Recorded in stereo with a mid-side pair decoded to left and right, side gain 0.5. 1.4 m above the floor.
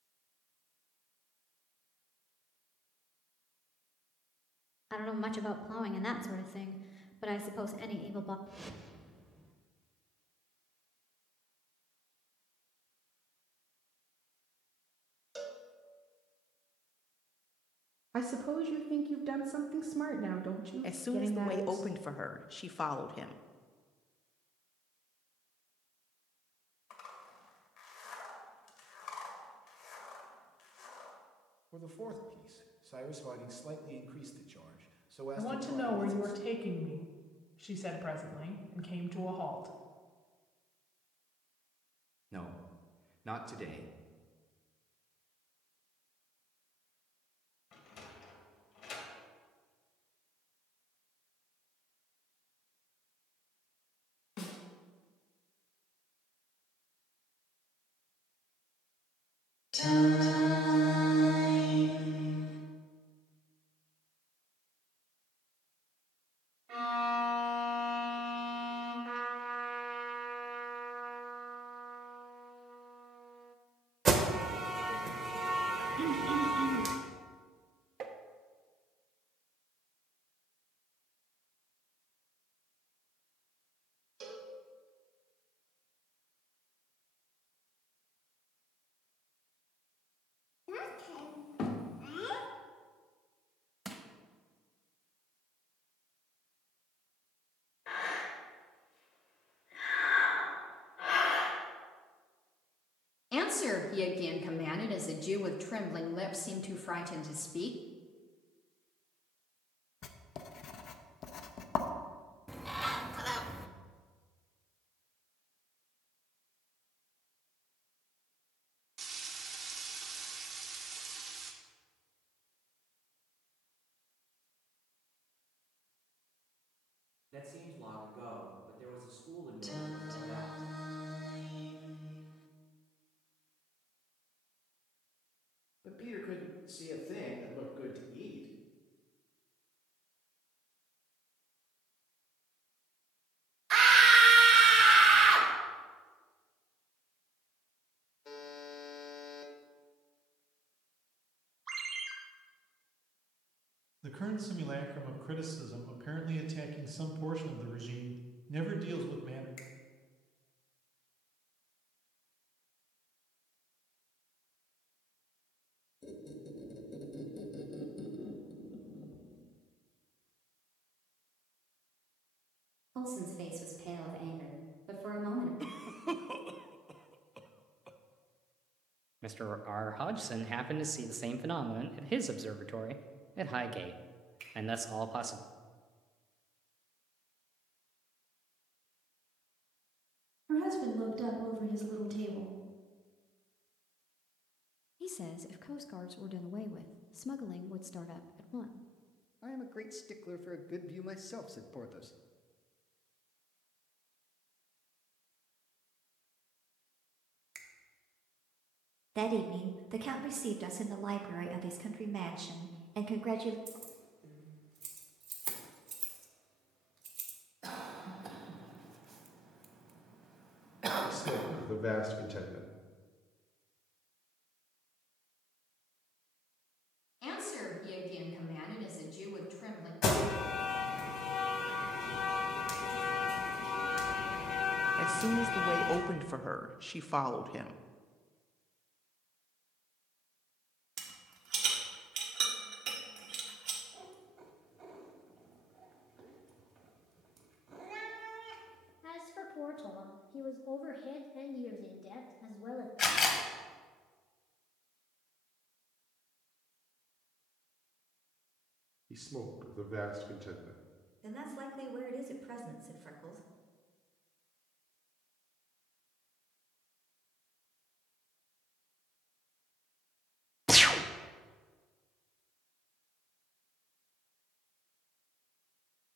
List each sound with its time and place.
4.9 s a woman speaking: 15° left, 0.9 m
8.5 s a whoosh: 10° right, 1.0 m
15.3 s a cowbell: 10° right, 1.1 m
18.1 s a woman speaking: 50° right, 0.6 m
20.8 s a woman speaking: 30° left, 0.6 m
26.9 s a zipper: 65° left, 1.7 m
31.7 s a man speaking: 30° right, 1.1 m
35.4 s a woman speaking: 30° left, 1.1 m
42.3 s a man speaking: 15° right, 0.9 m
47.7 s a sliding door: 65° left, 1.7 m
54.4 s a snare drum: 65° left, 2 m
59.7 s singing: 70° left, 2 m
66.7 s a violin: 70° right, 1.6 m
69.0 s a trumpet: 25° right, 0.7 m
74.0 s an alarm: 40° right, 1.2 m
76.0 s throat clearing: 45° right, 0.6 m
78.0 s tapping: 55° right, 0.8 m
84.2 s a cowbell: 55° right, 1.9 m
90.7 s a child speaking: 55° left, 1.1 m
93.8 s crushing: 15° right, 1.1 m
97.9 s breathing: 65° left, 1.5 m
103.3 s a woman speaking: 35° left, 0.8 m
110.0 s writing: 60° left, 0.6 m
112.5 s a bird: straight ahead, 0.6 m
119.0 s frying: 50° right, 1.1 m
127.3 s a man speaking: 65° right, 3 m
129.6 s singing: 10° left, 1.0 m
135.8 s a man speaking: 65° left, 1.4 m
143.7 s a scream: 55° right, 1.5 m
148.2 s a buzzer: 50° left, 1.2 m
151.7 s a ringtone: 45° right, 1.6 m
154.0 s a man speaking: 35° right, 1.3 m
159.6 s a finger snap: 70° left, 1.5 m
166.0 s a squeak: 40° left, 1.2 m
172.9 s a woman speaking: 65° right, 1.4 m
175.6 s a cough: 10° right, 0.8 m
179.2 s a man speaking: 40° right, 0.7 m
184.4 s a finger snap: 65° right, 3 m
190.5 s a woman speaking: 60° right, 2 m
195.0 s a woman speaking: 45° left, 0.6 m
199.4 s a man speaking: 30° left, 0.7 m
207.6 s a finger snap: 55° right, 1.1 m
209.2 s a woman speaking: 60° right, 0.7 m
213.7 s keys jangling: 65° right, 1.6 m
217.6 s a cough: 40° right, 1.4 m
221.1 s a man speaking: 45° left, 1.1 m
227.2 s a woman speaking: 70° left, 2 m
230.0 s an alarm: 70° left, 2 m
235.0 s a woman speaking: 5° left, 0.6 m
241.0 s a rattle: 65° right, 1.5 m
243.9 s a cat meowing: 50° right, 1.7 m
249.0 s a woman speaking: 55° left, 0.8 m
253.0 s a camera shutter: 50° left, 1.4 m
259.1 s a man speaking: 30° right, 0.9 m
261.2 s a woman speaking: 50° right, 1.4 m
270.7 s a gunshot: straight ahead, 0.6 m